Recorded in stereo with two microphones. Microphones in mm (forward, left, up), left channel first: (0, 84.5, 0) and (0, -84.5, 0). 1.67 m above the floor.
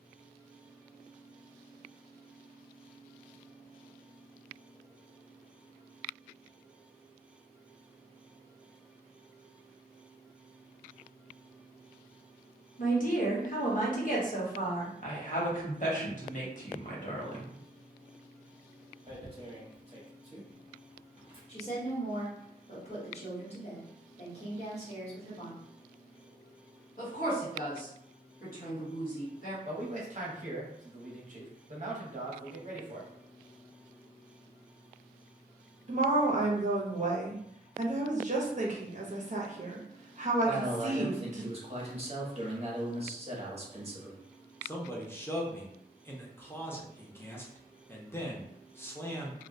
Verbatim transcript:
My dear, how am I to get so far? I have a confession to make to you, my darling. Take two. She said no more, but put the children to bed, then came downstairs with her bonnet. Of course it does, returned the woozy. There, while we waste time here, said the leading chief, the mountain dogs will get ready for it. Tomorrow I am going away, and I was just thinking as I sat here, how I could see... I don't think he was quite himself during that illness, said Alice pensively. Somebody shoved me in the closet, he gasped, and then slammed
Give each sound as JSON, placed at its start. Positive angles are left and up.
{"t": 12.8, "sound": "a woman speaking", "side_deg": 50, "distance_m": 0.8}
{"t": 15.0, "sound": "a woman speaking", "side_deg": 45, "distance_m": 0.9}
{"t": 19.1, "sound": "tearing paper", "side_deg": -35, "distance_m": 0.9}
{"t": 21.5, "sound": "a woman speaking", "side_deg": 40, "distance_m": 1.1}
{"t": 27.0, "sound": "a woman speaking", "side_deg": 60, "distance_m": 1.3}
{"t": 29.6, "sound": "a man speaking", "side_deg": -50, "distance_m": 0.8}
{"t": 35.9, "sound": "a woman speaking", "side_deg": -45, "distance_m": 0.6}
{"t": 40.4, "sound": "a man speaking", "side_deg": -35, "distance_m": 0.8}
{"t": 44.6, "sound": "a man speaking", "side_deg": 15, "distance_m": 0.5}